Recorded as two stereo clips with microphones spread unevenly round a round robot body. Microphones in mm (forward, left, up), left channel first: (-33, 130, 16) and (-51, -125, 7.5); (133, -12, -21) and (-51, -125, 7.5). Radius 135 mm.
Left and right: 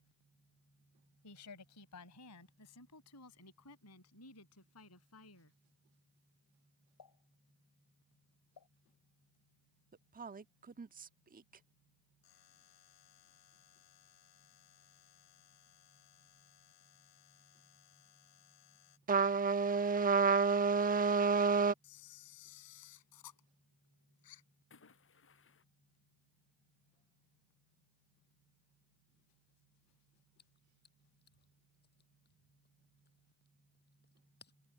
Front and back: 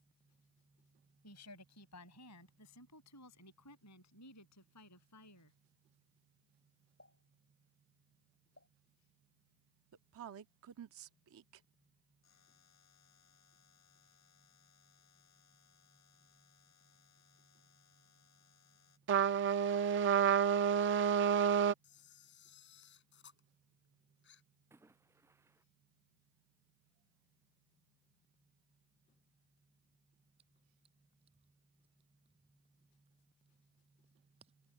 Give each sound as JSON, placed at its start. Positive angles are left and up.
{"t": 1.2, "sound": "a woman speaking", "azimuth_deg": 55}
{"t": 7.0, "sound": "a pop", "azimuth_deg": 85}
{"t": 9.9, "sound": "a woman speaking", "azimuth_deg": -145}
{"t": 12.2, "sound": "a buzzer", "azimuth_deg": 65}
{"t": 19.1, "sound": "a trumpet", "azimuth_deg": -135}
{"t": 21.8, "sound": "a camera shutter", "azimuth_deg": 85}
{"t": 24.7, "sound": "a splash", "azimuth_deg": 130}
{"t": 30.4, "sound": "chewing", "azimuth_deg": 140}